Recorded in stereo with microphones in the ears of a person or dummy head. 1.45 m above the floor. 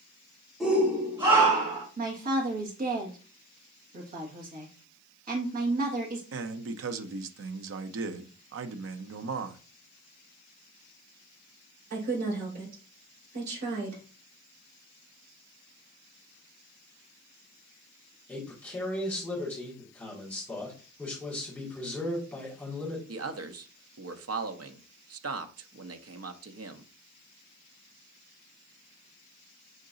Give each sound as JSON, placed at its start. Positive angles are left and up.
{"t": 0.6, "sound": "a shout", "side_deg": 5, "distance_m": 1.7}
{"t": 2.0, "sound": "a man speaking", "side_deg": -40, "distance_m": 1.5}
{"t": 6.3, "sound": "a man speaking", "side_deg": -65, "distance_m": 0.6}
{"t": 11.9, "sound": "a woman speaking", "side_deg": -65, "distance_m": 3.5}
{"t": 18.3, "sound": "a man speaking", "side_deg": 15, "distance_m": 1.8}
{"t": 23.1, "sound": "a man speaking", "side_deg": -70, "distance_m": 0.6}